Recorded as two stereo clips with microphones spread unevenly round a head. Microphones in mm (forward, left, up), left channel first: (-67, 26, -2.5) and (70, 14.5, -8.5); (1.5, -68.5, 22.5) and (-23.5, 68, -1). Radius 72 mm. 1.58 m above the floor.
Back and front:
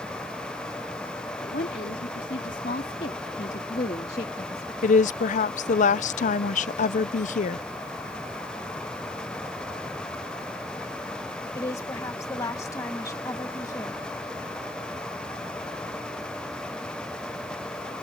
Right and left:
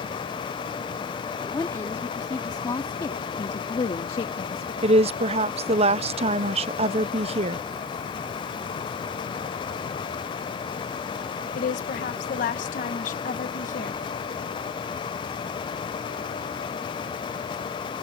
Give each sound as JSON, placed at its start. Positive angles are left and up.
{"t": 1.4, "sound": "a woman speaking", "azimuth_deg": -150}
{"t": 4.8, "sound": "a woman speaking", "azimuth_deg": 150}
{"t": 11.6, "sound": "a woman speaking", "azimuth_deg": -115}